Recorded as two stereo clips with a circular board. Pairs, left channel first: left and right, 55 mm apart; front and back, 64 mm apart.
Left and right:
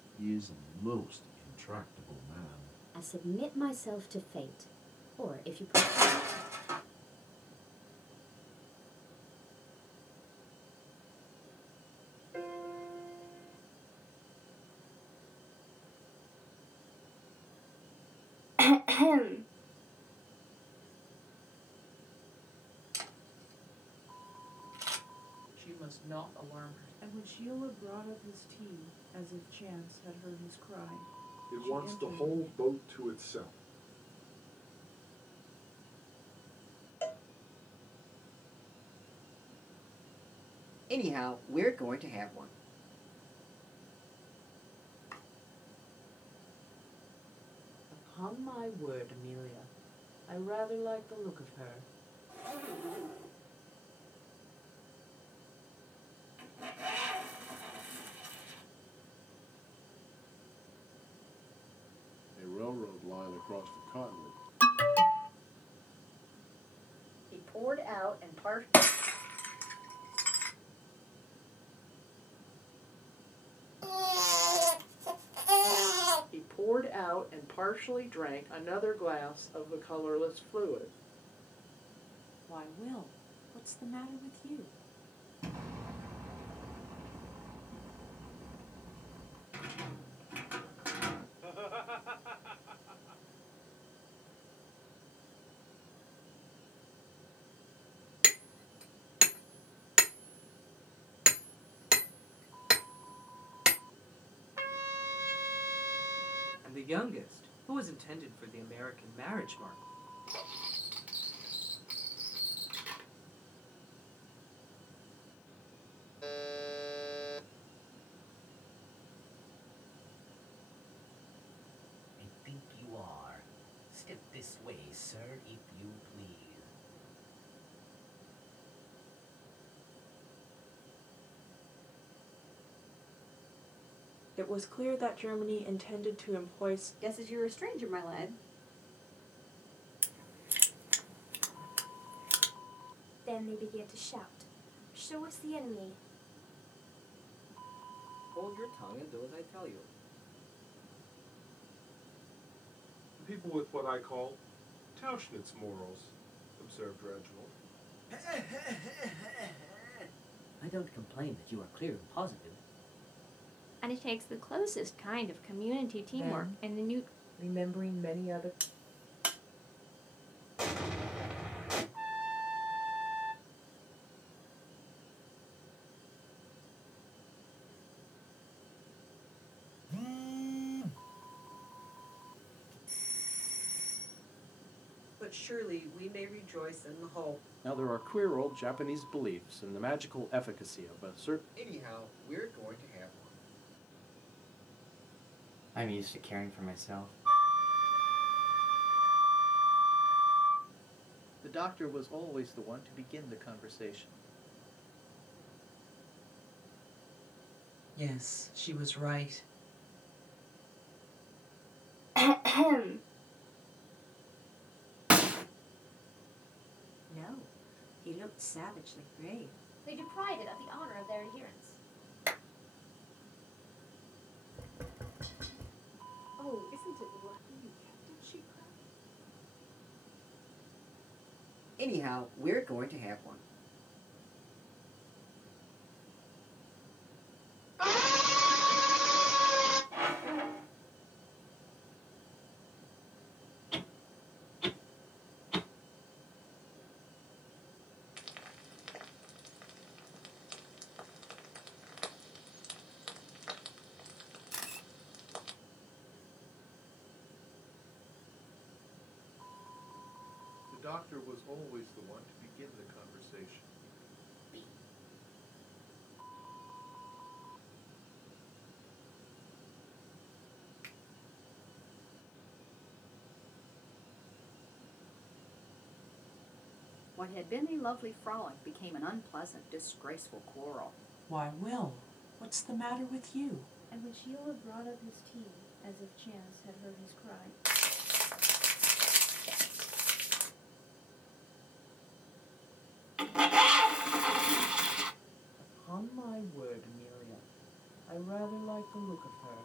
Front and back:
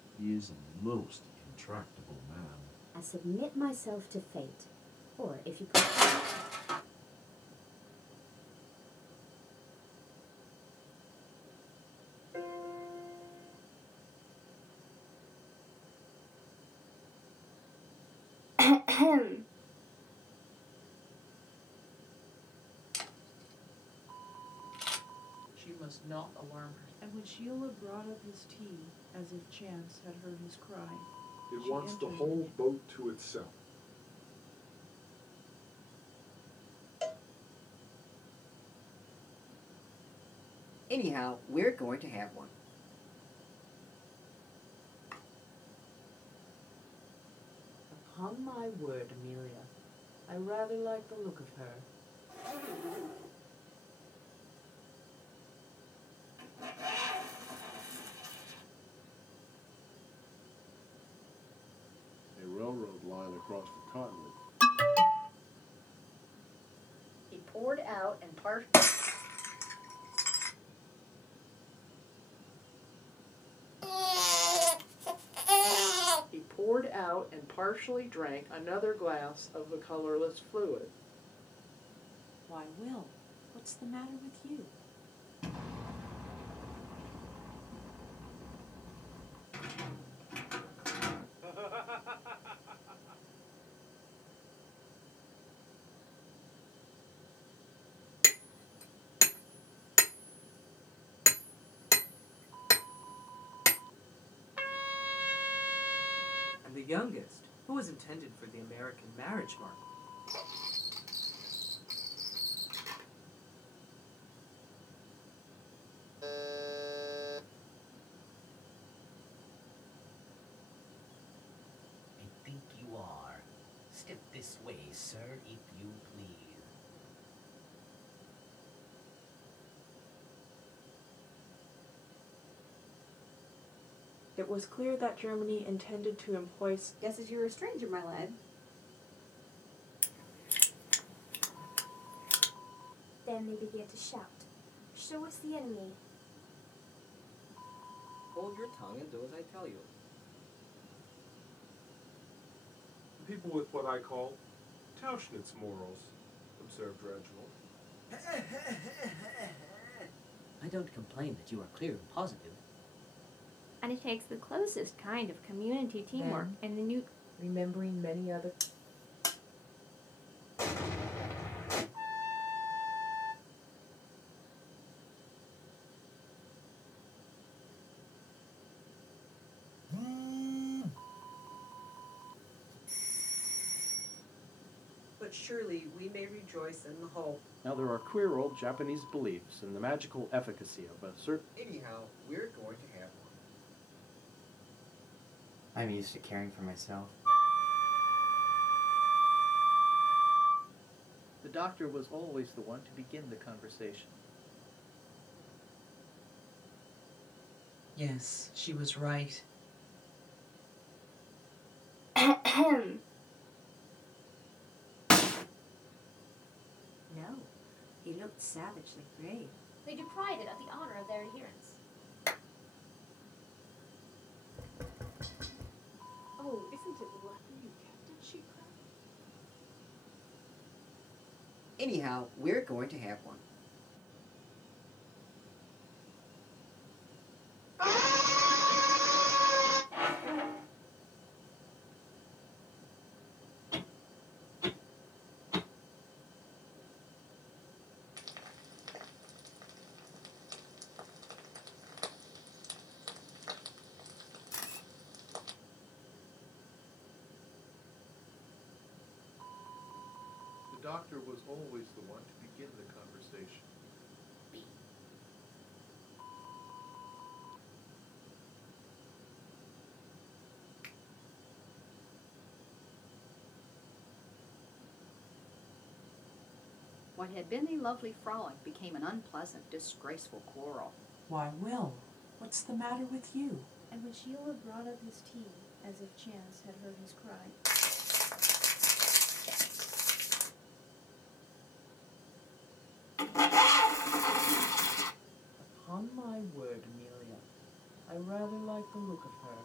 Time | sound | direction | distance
0.2 | a man speaking | 25° right | 1.4 m
2.9 | a woman speaking | straight behind | 1.5 m
5.7 | crushing | 90° right | 1.2 m
12.3 | a piano | 140° right | 1.6 m
18.6 | throat clearing | 130° right | 0.7 m
22.9 | a camera shutter | 80° right | 1.1 m
25.6 | a woman speaking | 105° right | 2 m
27.0 | a woman speaking | 105° right | 1.1 m
31.5 | a man speaking | 125° right | 1.4 m
37.0 | a cowbell | 85° left | 0.5 m
40.9 | a man speaking | 35° right | 0.9 m
45.1 | chopping | 60° left | 1.0 m
47.9 | a woman speaking | 145° right | 1.2 m
52.3 | a zipper | 115° right | 1.6 m
56.4 | a bird | 145° right | 1.6 m
62.4 | a man speaking | 150° right | 0.7 m
64.6 | an alarm | 60° left | 0.9 m
67.3 | a woman speaking | 100° right | 2 m
68.7 | breaking glass | 40° left | 0.7 m
73.8 | a baby crying | 90° right | 0.7 m
76.3 | a woman speaking | 55° left | 1.0 m
82.5 | a woman speaking | 70° left | 0.8 m
85.4 | an explosion | 100° right | 2 m
89.5 | a rattle | 60° right | 1.3 m
91.4 | laughter | 130° right | 1.6 m
98.2 | hammering | 20° right | 1.3 m
104.6 | a trumpet | 115° right | 0.6 m
106.6 | a man speaking | 35° right | 0.9 m
110.3 | cutlery clinking | 150° right | 0.8 m
116.2 | a buzzer | 165° left | 0.6 m
122.2 | a man speaking | 100° right | 2 m
134.4 | a woman speaking | 15° left | 1.2 m
137.0 | a woman speaking | 160° right | 1.6 m
140.0 | crushing | 50° right | 0.5 m
143.3 | a woman speaking | 5° right | 1.1 m
148.3 | a man speaking | 70° right | 1.3 m
153.2 | a man speaking | 135° right | 1.6 m
158.1 | laughter | 15° right | 1.3 m
160.6 | a man speaking | 95° left | 1.1 m
163.8 | a woman speaking | 165° left | 0.7 m
166.1 | a woman speaking | 145° right | 1.2 m
168.6 | a crack | 25° right | 0.5 m
170.6 | an explosion | 20° right | 1.7 m
171.9 | a trumpet | 160° right | 0.9 m
179.9 | a phone buzzing | straight behind | 0.6 m
182.9 | a doorbell | 120° right | 2 m
185.2 | a woman speaking | 130° right | 1.7 m
187.6 | a man speaking | 175° right | 0.6 m
191.6 | a man speaking | 145° right | 1.5 m
195.8 | a man speaking | 150° right | 1.7 m
197.2 | a flute | 25° right | 1.4 m
201.4 | a man speaking | 150° right | 0.7 m
208.0 | a woman speaking | 100° right | 2 m
212.2 | throat clearing | 90° right | 1.1 m
215.1 | a gunshot | 60° right | 0.6 m
217.1 | a woman speaking | 155° left | 1.3 m
219.9 | a woman speaking | 40° left | 1.2 m
222.3 | a clap | 45° right | 1.3 m
224.5 | tapping | 130° right | 0.6 m
226.4 | a woman speaking | 105° right | 1.7 m
231.8 | a man speaking | 100° right | 1.2 m
237.8 | a scream | 165° right | 1.0 m
239.9 | a squeak | 120° right | 1.4 m
243.7 | a whoosh | 175° right | 1.1 m
248.2 | frying | 165° right | 0.9 m
254.5 | a camera shutter | 10° right | 1.5 m
260.7 | a man speaking | 115° right | 1.3 m
264.5 | whispering | 120° right | 1.0 m
270.8 | a finger snap | 110° right | 1.1 m
277.2 | a woman speaking | 65° left | 0.8 m
281.3 | a woman speaking | straight behind | 1.3 m
283.9 | a woman speaking | 90° left | 1.3 m
287.6 | crumpling | 30° right | 0.9 m
293.2 | a bird | 20° right | 0.6 m
295.6 | a woman speaking | 105° left | 0.8 m